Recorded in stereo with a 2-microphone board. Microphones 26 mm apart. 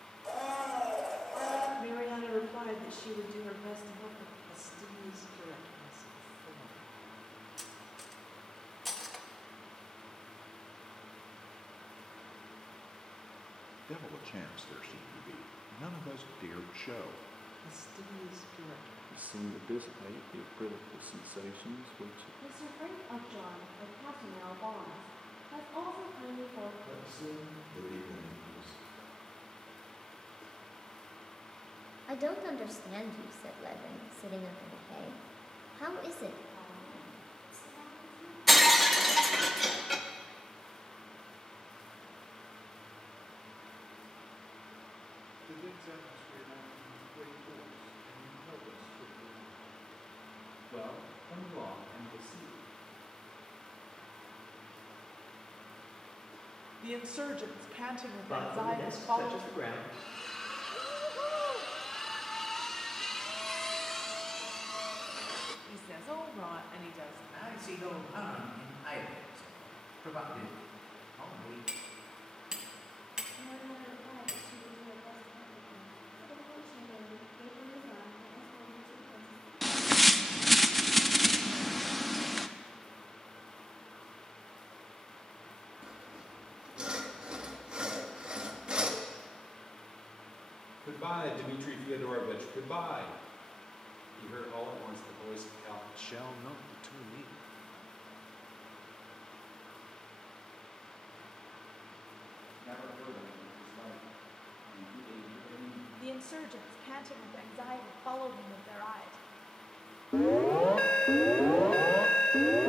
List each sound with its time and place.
0.2 s a blender: 10° left (ahead or behind), 2.5 m
1.8 s a woman speaking: 60° left (ahead or behind), 2 m
4.5 s a woman speaking: 5° right (ahead or behind), 2 m
7.6 s cutlery clinking: 5° left (ahead or behind), 0.9 m
13.9 s a man speaking: 35° left (ahead or behind), 0.7 m
17.6 s a woman speaking: 30° right (ahead or behind), 1.2 m
19.1 s a man speaking: 80° right, 0.8 m
22.4 s a woman speaking: 35° right (ahead or behind), 1.9 m
26.9 s a man speaking: 40° left (ahead or behind), 4.5 m
32.1 s a woman speaking: 15° left (ahead or behind), 1.2 m
36.5 s a woman speaking: 70° left (ahead or behind), 5.5 m
38.5 s breaking glass: 5° left (ahead or behind), 0.9 m
45.5 s a man speaking: 40° right (ahead or behind), 1.6 m
50.7 s a man speaking: 50° left (ahead or behind), 4 m
56.8 s a woman speaking: 50° right (ahead or behind), 1.2 m
58.3 s a man speaking: 75° left (ahead or behind), 1.6 m
59.9 s a splash: 15° left (ahead or behind), 0.5 m
65.7 s a woman speaking: 25° left (ahead or behind), 1.3 m
67.3 s a man speaking: 20° left (ahead or behind), 3.5 m
71.7 s hammering: 30° right (ahead or behind), 1.9 m
73.4 s a woman speaking: 45° left (ahead or behind), 6 m
79.6 s a bird: 5° left (ahead or behind), 0.6 m
85.8 s sawing: 40° right (ahead or behind), 1.0 m
90.8 s a man speaking: 85° left, 3.5 m
95.9 s a man speaking: 35° left (ahead or behind), 0.8 m
102.6 s a man speaking: 90° left, 6 m
106.0 s a woman speaking: 30° left (ahead or behind), 1.0 m
110.1 s an alarm: 50° left (ahead or behind), 1.1 m